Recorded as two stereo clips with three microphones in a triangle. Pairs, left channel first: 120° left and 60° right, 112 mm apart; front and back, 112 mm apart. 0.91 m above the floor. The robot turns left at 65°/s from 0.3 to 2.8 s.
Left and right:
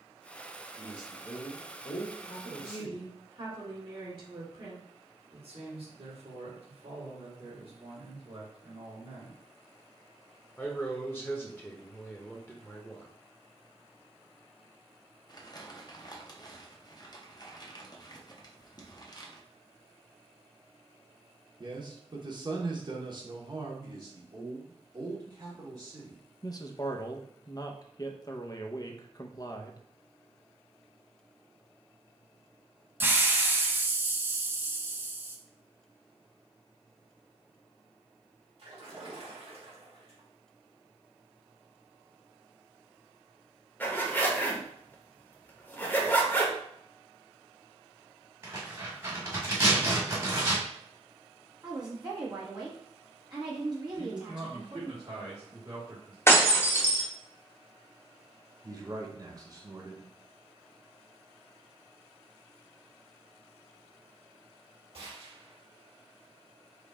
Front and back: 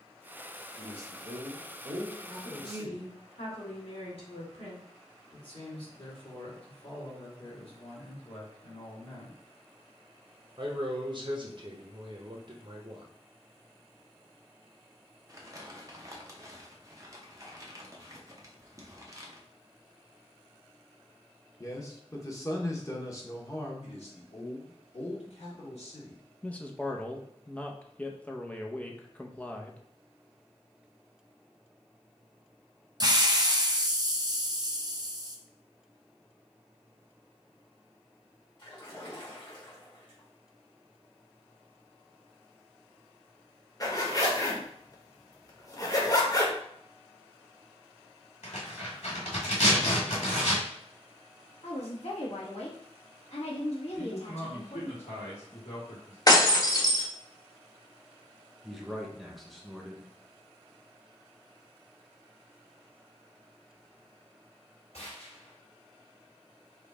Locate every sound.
0.8 s a man speaking: 140° right, 1.2 m; by 3.0 s 90° left, 1.2 m
2.4 s a woman speaking: 10° left, 2.5 m; by 4.8 s 15° right, 2.5 m
5.3 s a man speaking: 30° right, 2.5 m
10.6 s a man speaking: 175° right, 0.8 m
15.3 s crumpling: 140° left, 0.9 m
21.6 s a man speaking: 45° right, 1.2 m
23.8 s a man speaking: 10° right, 2.5 m
26.4 s a man speaking: 75° left, 0.7 m
33.0 s a hiss: 130° right, 0.8 m
38.6 s a splash: 45° right, 2 m
43.8 s a zipper: 50° left, 1.2 m
48.4 s tearing paper: straight ahead, 1.8 m
51.6 s a woman speaking: 10° right, 1.2 m
53.9 s a man speaking: 5° right, 1.5 m
56.3 s breaking glass: 50° left, 1.1 m
58.6 s a man speaking: 90° right, 1.0 m
64.9 s a gunshot: 25° right, 2.5 m